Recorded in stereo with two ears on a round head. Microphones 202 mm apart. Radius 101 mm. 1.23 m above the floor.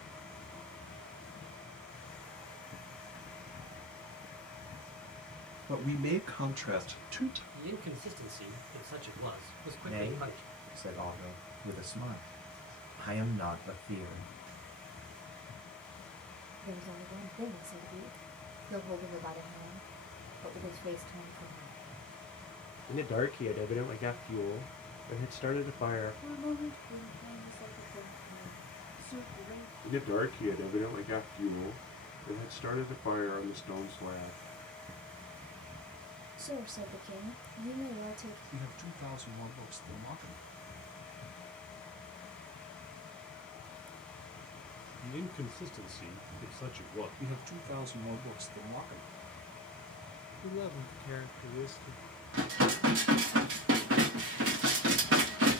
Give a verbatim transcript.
But we may contrast two times. The inconsistency in such a glance was quickly Nay, punished, said Otto with a smile. I am not a theory. There was only one thing, said he, still holding her by the hand, but with his face turned from her. In the dark, he had evidently got fuel, and had started a fire. For a moment, In the dark, he had evidently got fuel, and had started a fire on the stone slab. Sir, said the king, you may well take... We have two thousand more books than Mockham. The inconsistency in such a glance. We have two thousand more books than Mockham. Eleventh characteristic.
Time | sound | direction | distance
5.7 | a man speaking | 40° right (ahead or behind) | 1.2 m
7.5 | a man speaking | 75° right (ahead or behind) | 1.3 m
9.8 | a man speaking | 70° right (ahead or behind) | 1.1 m
16.6 | a woman speaking | 45° right (ahead or behind) | 1.4 m
22.9 | a man speaking | 35° left (ahead or behind) | 0.5 m
26.2 | a woman speaking | 10° left (ahead or behind) | 0.9 m
29.8 | a man speaking | 45° left (ahead or behind) | 1.0 m
36.4 | a woman speaking | 40° right (ahead or behind) | 1.4 m
38.5 | a man speaking | 55° right (ahead or behind) | 1.9 m
45.0 | a man speaking | 5° left (ahead or behind) | 1.1 m
47.2 | a man speaking | 45° right (ahead or behind) | 1.4 m
50.4 | a man speaking | 55° left (ahead or behind) | 0.6 m
52.3 | dishes clattering | 60° right (ahead or behind) | 0.9 m